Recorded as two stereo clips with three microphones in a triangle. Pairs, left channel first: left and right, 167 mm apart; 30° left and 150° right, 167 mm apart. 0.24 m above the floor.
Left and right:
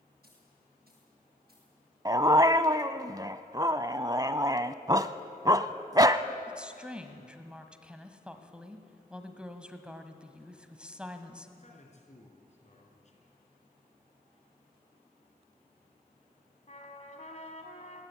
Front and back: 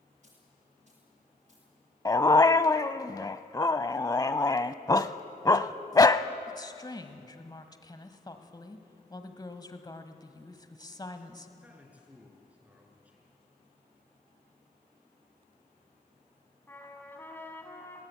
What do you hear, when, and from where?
0.2 s a dropped coin: 110° right, 8.5 m
2.0 s a dog barking: 35° right, 0.6 m
6.5 s a woman speaking: 10° right, 1.3 m
11.6 s a man speaking: 130° left, 4 m
16.7 s a trumpet: 100° left, 2 m